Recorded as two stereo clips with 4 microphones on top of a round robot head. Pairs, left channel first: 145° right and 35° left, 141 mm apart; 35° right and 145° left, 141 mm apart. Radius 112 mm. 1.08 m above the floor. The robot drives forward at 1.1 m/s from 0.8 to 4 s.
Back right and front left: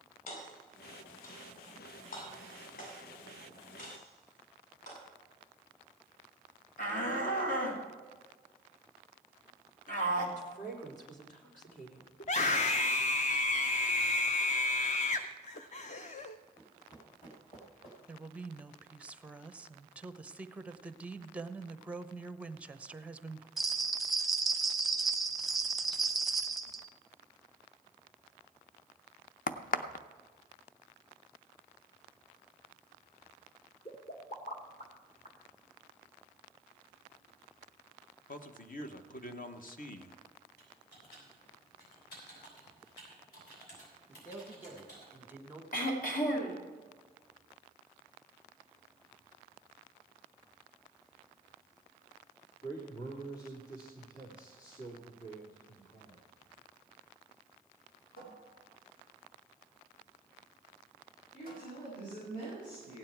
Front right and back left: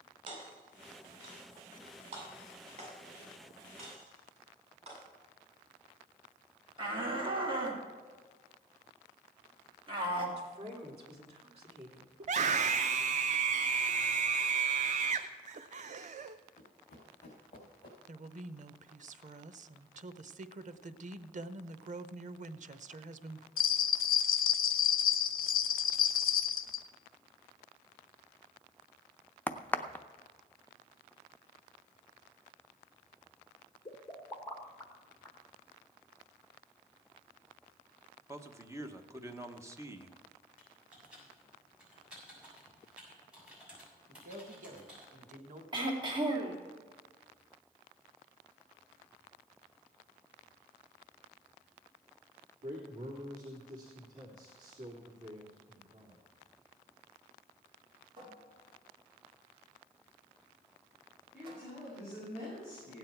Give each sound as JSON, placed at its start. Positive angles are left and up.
{"t": 0.3, "sound": "hammering", "azimuth_deg": -165, "distance_m": 4.5}
{"t": 6.8, "sound": "a shout", "azimuth_deg": -165, "distance_m": 2.5}
{"t": 10.4, "sound": "a woman speaking", "azimuth_deg": -175, "distance_m": 4.0}
{"t": 12.2, "sound": "a scream", "azimuth_deg": 180, "distance_m": 0.5}
{"t": 16.6, "sound": "running footsteps", "azimuth_deg": -75, "distance_m": 5.0}
{"t": 18.1, "sound": "a woman speaking", "azimuth_deg": 115, "distance_m": 0.8}
{"t": 23.6, "sound": "a bell", "azimuth_deg": -55, "distance_m": 0.9}
{"t": 29.5, "sound": "a crack", "azimuth_deg": -115, "distance_m": 0.6}
{"t": 33.9, "sound": "a pop", "azimuth_deg": -110, "distance_m": 2.0}
{"t": 38.3, "sound": "a man speaking", "azimuth_deg": -150, "distance_m": 1.2}
{"t": 40.6, "sound": "typing on a keyboard", "azimuth_deg": -135, "distance_m": 6.5}
{"t": 44.1, "sound": "a man speaking", "azimuth_deg": 115, "distance_m": 1.7}
{"t": 45.7, "sound": "throat clearing", "azimuth_deg": -160, "distance_m": 2.5}
{"t": 52.6, "sound": "a man speaking", "azimuth_deg": 180, "distance_m": 3.0}
{"t": 58.2, "sound": "a cupboard door", "azimuth_deg": -160, "distance_m": 4.5}
{"t": 61.3, "sound": "a woman speaking", "azimuth_deg": -145, "distance_m": 7.0}